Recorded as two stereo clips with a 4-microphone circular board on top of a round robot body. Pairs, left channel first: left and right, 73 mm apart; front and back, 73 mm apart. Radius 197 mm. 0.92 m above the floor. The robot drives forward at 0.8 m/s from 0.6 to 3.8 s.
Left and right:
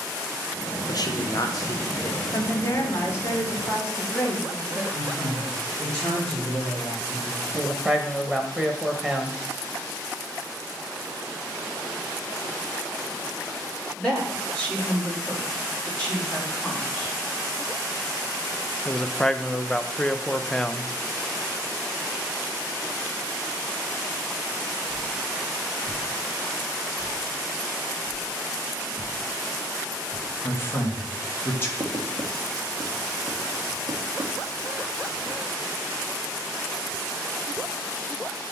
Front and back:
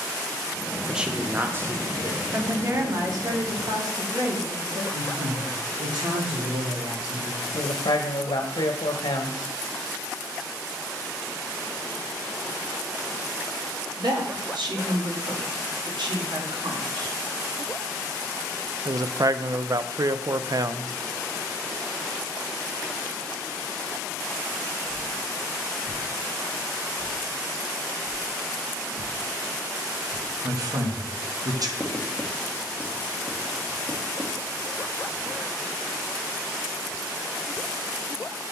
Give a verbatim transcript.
But she did not speak the truth. And when Jeremiah started to cross the bridge, they turned to the little last night. There was a fragment of about three or four pounds. That she knew the first that she had accomplished. There was a fragment of about three or four pounds. My friend, Richard.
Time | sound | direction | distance
0.9 | a man speaking | 95° left | 1.3 m
2.3 | a woman speaking | 125° left | 1.4 m
4.9 | a man speaking | straight behind | 3 m
7.5 | a man speaking | 5° right | 0.8 m
14.0 | a woman speaking | 170° left | 1.7 m
18.9 | a man speaking | 170° left | 0.5 m
24.9 | a whoosh | 155° left | 4 m
30.4 | a man speaking | 150° left | 1.5 m
31.8 | writing | 120° right | 1.4 m